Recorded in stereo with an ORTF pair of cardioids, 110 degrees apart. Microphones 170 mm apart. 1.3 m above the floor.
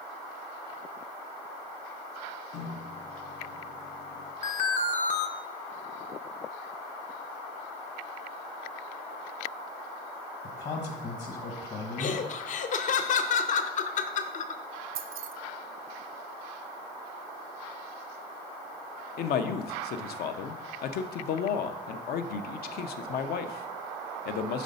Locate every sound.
2.5 s a microwave: 50° left, 0.7 m
4.4 s an alarm: 50° left, 0.7 m
10.4 s a man speaking: 45° left, 1.2 m
12.0 s laughter: 50° left, 0.6 m
14.9 s keys jangling: 60° right, 0.7 m
19.2 s a man speaking: 65° left, 0.6 m